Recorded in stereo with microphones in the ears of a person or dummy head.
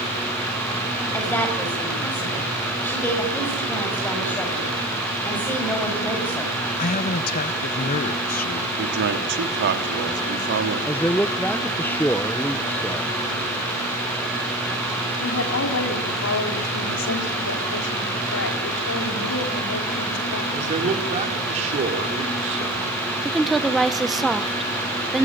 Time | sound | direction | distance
1.1 | a woman speaking | 10° left (ahead or behind) | 7 m
6.8 | a man speaking | 40° left (ahead or behind) | 0.6 m
8.8 | a man speaking | 55° right (ahead or behind) | 3.5 m
10.9 | a man speaking | 5° left (ahead or behind) | 0.7 m
15.2 | a woman speaking | 60° left (ahead or behind) | 4 m
20.5 | a man speaking | 40° right (ahead or behind) | 4.5 m
23.2 | a woman speaking | centre (ahead or behind) | 1.2 m